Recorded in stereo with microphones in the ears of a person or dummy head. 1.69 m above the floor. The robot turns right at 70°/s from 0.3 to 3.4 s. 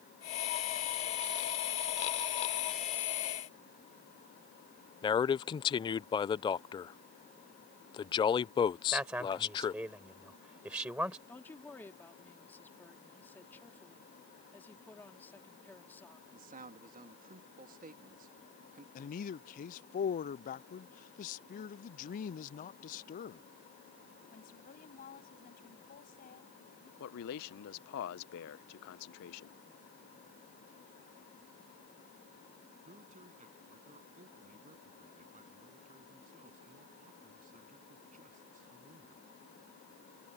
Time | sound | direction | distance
5.0 | a man speaking | 30° left (ahead or behind) | ?
8.9 | a man speaking | 5° right (ahead or behind) | ?
11.3 | a woman speaking | 15° left (ahead or behind) | ?
16.3 | a man speaking | 35° right (ahead or behind) | ?
18.9 | a man speaking | 50° left (ahead or behind) | ?
24.3 | a woman speaking | 40° left (ahead or behind) | ?
27.0 | a man speaking | 60° left (ahead or behind) | ?
32.9 | a man speaking | 35° right (ahead or behind) | ?